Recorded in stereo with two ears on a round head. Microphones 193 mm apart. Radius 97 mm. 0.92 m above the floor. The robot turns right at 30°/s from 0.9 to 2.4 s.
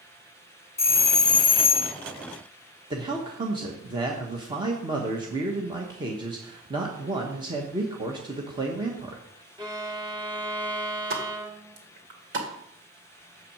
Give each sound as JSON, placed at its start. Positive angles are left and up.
{"t": 0.8, "sound": "a doorbell", "azimuth_deg": 20, "distance_m": 0.8}
{"t": 2.9, "sound": "a man speaking", "side_deg": -20, "distance_m": 1.1}
{"t": 9.6, "sound": "a violin", "side_deg": -20, "distance_m": 1.3}
{"t": 11.1, "sound": "a pop", "side_deg": -55, "distance_m": 2.0}